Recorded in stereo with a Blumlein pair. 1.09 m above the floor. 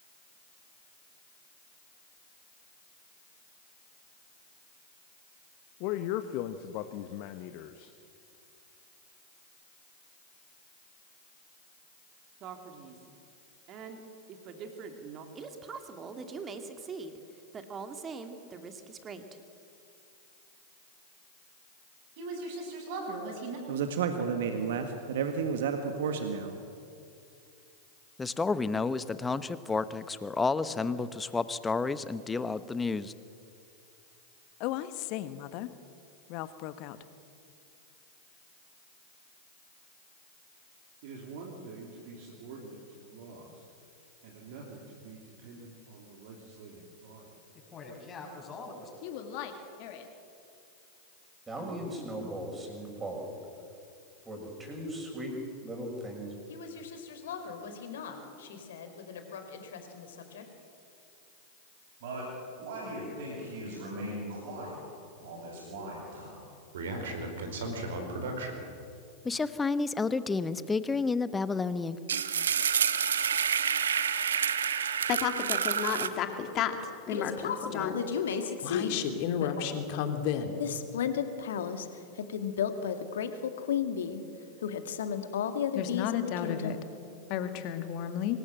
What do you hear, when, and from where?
5.8 s a man speaking: 45° left, 1.1 m
12.4 s a man speaking: 35° right, 3 m
15.3 s a woman speaking: 25° right, 2 m
22.2 s a woman speaking: 50° right, 7.5 m
23.7 s a man speaking: 55° right, 1.7 m
28.2 s a man speaking: 10° left, 1.0 m
34.6 s a woman speaking: 40° left, 1.4 m
41.0 s a man speaking: 50° right, 3.5 m
47.5 s a man speaking: 25° left, 7.5 m
49.0 s a woman speaking: 45° left, 2.5 m
51.5 s a man speaking: 15° right, 6.5 m
56.5 s a woman speaking: 60° left, 4 m
62.0 s a man speaking: 55° right, 8.5 m
66.7 s a man speaking: 60° right, 4.5 m
69.2 s a woman speaking: 10° left, 1.0 m
72.1 s frying: 65° right, 0.9 m
75.1 s a woman speaking: 35° left, 2.5 m
77.1 s a woman speaking: 65° left, 2.0 m
78.6 s a woman speaking: 45° left, 2.5 m
80.6 s a woman speaking: 60° left, 2 m
85.8 s a woman speaking: 40° left, 2 m